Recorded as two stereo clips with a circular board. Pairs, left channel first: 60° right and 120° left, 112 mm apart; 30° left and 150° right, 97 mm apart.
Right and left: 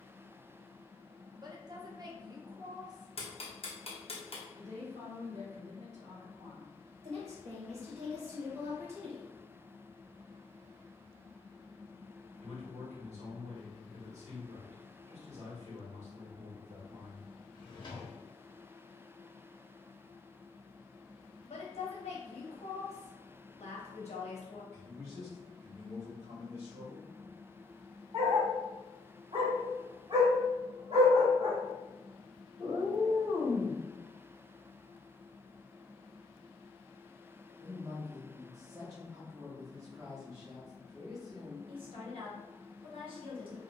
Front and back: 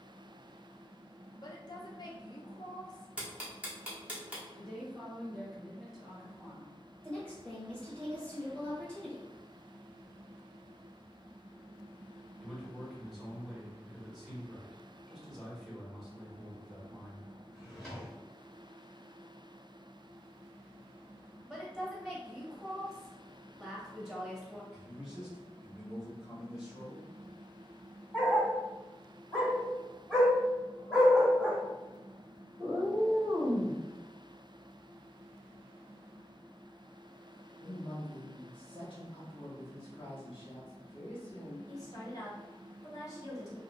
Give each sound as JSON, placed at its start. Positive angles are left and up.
{"t": 1.4, "sound": "a woman speaking", "azimuth_deg": 70, "distance_m": 0.7}
{"t": 3.2, "sound": "ticking", "azimuth_deg": -75, "distance_m": 0.8}
{"t": 4.5, "sound": "a woman speaking", "azimuth_deg": 120, "distance_m": 1.8}
{"t": 7.0, "sound": "a woman speaking", "azimuth_deg": 110, "distance_m": 1.6}
{"t": 12.4, "sound": "a man speaking", "azimuth_deg": 125, "distance_m": 1.6}
{"t": 17.5, "sound": "a drawer", "azimuth_deg": -50, "distance_m": 1.1}
{"t": 21.4, "sound": "a woman speaking", "azimuth_deg": -65, "distance_m": 1.1}
{"t": 24.7, "sound": "a man speaking", "azimuth_deg": 125, "distance_m": 1.6}
{"t": 28.1, "sound": "a dog barking", "azimuth_deg": 125, "distance_m": 2.0}
{"t": 32.6, "sound": "a cat meowing", "azimuth_deg": 175, "distance_m": 1.1}
{"t": 37.6, "sound": "a woman speaking", "azimuth_deg": 60, "distance_m": 1.4}
{"t": 41.7, "sound": "a woman speaking", "azimuth_deg": 80, "distance_m": 1.3}